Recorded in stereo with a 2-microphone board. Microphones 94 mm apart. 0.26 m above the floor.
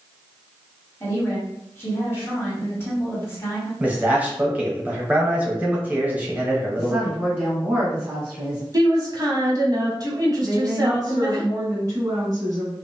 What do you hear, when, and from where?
1.0 s a woman speaking: 25° left (ahead or behind), 1.7 m
3.8 s a man speaking: 15° right (ahead or behind), 1.1 m
6.8 s a woman speaking: 20° right (ahead or behind), 1.9 m
8.7 s a woman speaking: 40° right (ahead or behind), 1.3 m
10.4 s a woman speaking: 30° right (ahead or behind), 1.7 m